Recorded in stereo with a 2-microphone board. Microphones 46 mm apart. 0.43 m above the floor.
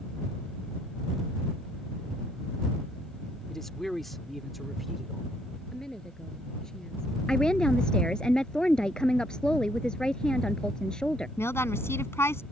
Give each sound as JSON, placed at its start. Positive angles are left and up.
{"t": 3.5, "sound": "a man speaking", "side_deg": 10}
{"t": 5.7, "sound": "a woman speaking", "side_deg": 15}
{"t": 7.3, "sound": "a woman speaking", "side_deg": 15}
{"t": 11.4, "sound": "a woman speaking", "side_deg": 70}